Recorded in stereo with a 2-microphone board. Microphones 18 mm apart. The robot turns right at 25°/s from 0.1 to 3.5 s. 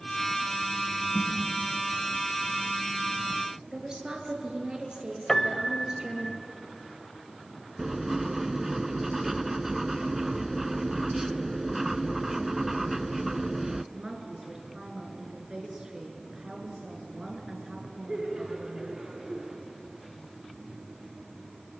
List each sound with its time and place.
1.1 s a snare drum: 80° left, 9.5 m; by 1.4 s 85° left, 9.5 m
3.7 s a woman speaking: 40° right (ahead or behind), 5 m
5.3 s a piano: 25° left (ahead or behind), 1.3 m
7.8 s writing: 20° right (ahead or behind), 0.6 m
13.9 s a woman speaking: 30° right (ahead or behind), 4.5 m
18.1 s laughter: 30° right (ahead or behind), 4.5 m